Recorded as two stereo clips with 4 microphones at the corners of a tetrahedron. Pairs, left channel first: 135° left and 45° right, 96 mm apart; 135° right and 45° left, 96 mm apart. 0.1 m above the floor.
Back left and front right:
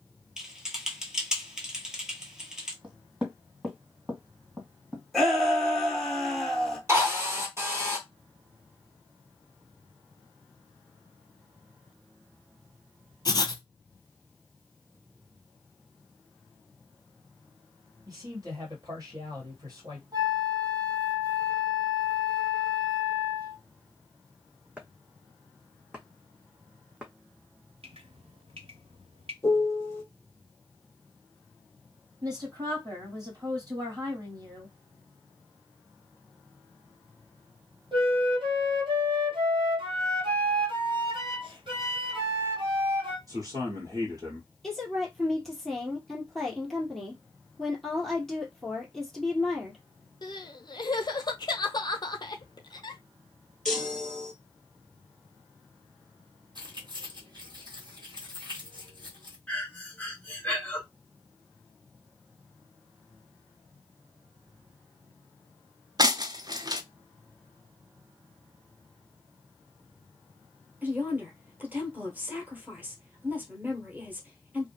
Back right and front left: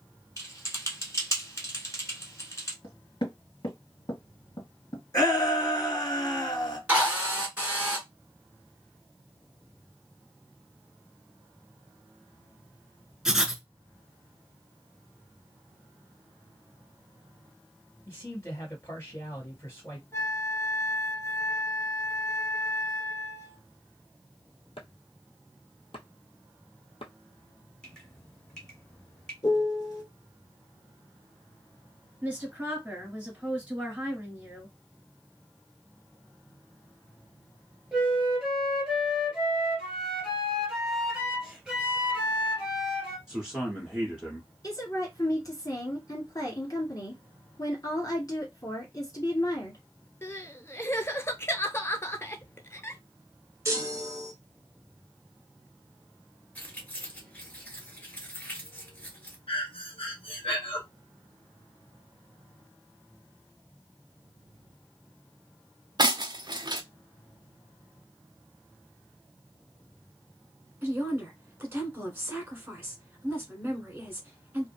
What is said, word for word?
He seemed to have a partiality for swipe. Mister Crocker was opposed to our hiring you. Sir Simon hated him. Is it right for me to sing and play in company when all I do it for is to be admired? Oh, God! Yonder, the temple of sacrifice, unless my memory is, and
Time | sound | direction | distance
0.4 | typing on a keyboard | 125° right | 0.9 m
2.8 | knocking | 125° right | 2 m
5.1 | a shout | 135° right | 2 m
6.9 | a drill | 15° right | 1.6 m
13.2 | writing | 125° left | 0.8 m
18.1 | a man speaking | 80° right | 1.7 m
20.1 | a flute | 80° right | 0.9 m
24.8 | chopping | 125° right | 0.9 m
27.8 | dripping | 50° right | 1.4 m
29.4 | a piano | 170° right | 1.3 m
32.2 | a woman speaking | 25° right | 1.6 m
37.9 | a flute | 35° right | 1.5 m
43.3 | a man speaking | 30° right | 1.3 m
44.6 | a woman speaking | 140° right | 1.6 m
50.2 | crying | 165° left | 0.6 m
53.6 | a chime | 45° left | 1.8 m
56.5 | keys jangling | 65° right | 1.4 m
59.5 | breathing | 150° right | 1.2 m
66.0 | breaking glass | 5° left | 0.6 m
70.8 | a woman speaking | 5° left | 1.3 m